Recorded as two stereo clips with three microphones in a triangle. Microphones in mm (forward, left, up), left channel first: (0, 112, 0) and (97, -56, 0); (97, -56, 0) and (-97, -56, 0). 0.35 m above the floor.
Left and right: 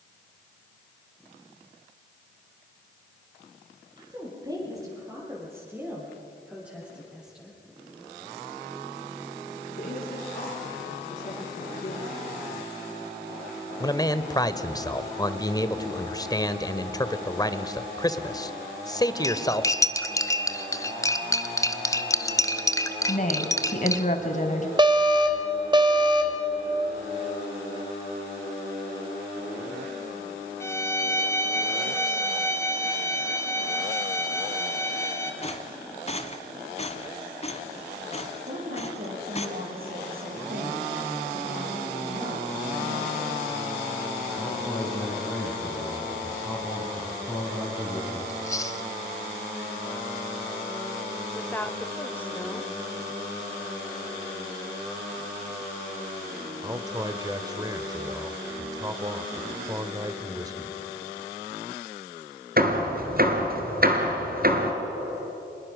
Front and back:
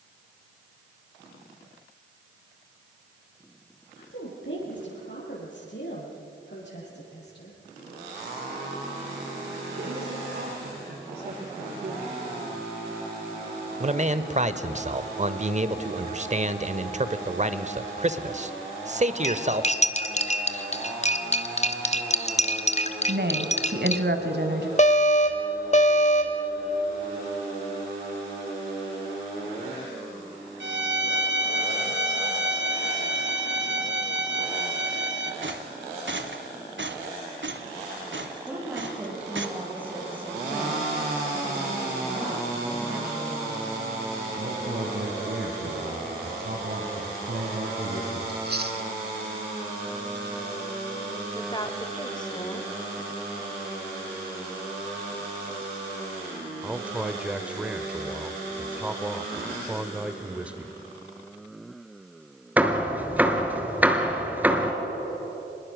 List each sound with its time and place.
4.0 s a woman speaking: 10° left, 8.5 m; by 7.6 s 30° left, 8 m
9.7 s a woman speaking: 165° left, 9 m
13.8 s a man speaking: 175° left, 1.0 m
19.2 s cutlery clinking: 50° left, 0.9 m
23.1 s a woman speaking: 165° left, 2 m
24.8 s an alarm: 10° right, 2.5 m
30.6 s a violin: 165° right, 1.5 m
35.4 s a rattle: 175° left, 1.2 m
38.5 s a woman speaking: 100° right, 8 m
44.4 s a man speaking: 155° right, 3.5 m
48.3 s chewing: 170° right, 1.1 m
51.4 s a woman speaking: 45° left, 1.2 m
56.6 s a man speaking: 105° right, 1.1 m
62.6 s hammering: 100° right, 2.5 m